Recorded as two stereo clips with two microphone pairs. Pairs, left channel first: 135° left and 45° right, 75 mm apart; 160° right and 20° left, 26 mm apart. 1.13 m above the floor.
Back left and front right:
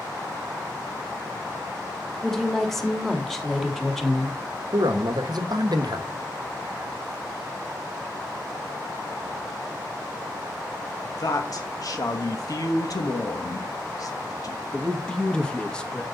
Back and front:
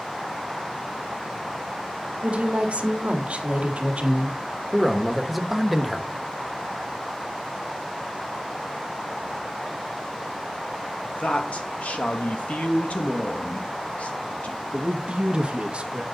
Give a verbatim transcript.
Would you like some lunch, Lady Georgina? Her own mother has abandoned her. That shall be few to mourn. That was beautifully expressed.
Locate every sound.
2.2 s a woman speaking: 50° left, 1.7 m
4.7 s a man speaking: 70° right, 1.1 m
11.1 s a woman speaking: 170° left, 1.2 m
14.7 s a man speaking: 60° left, 1.4 m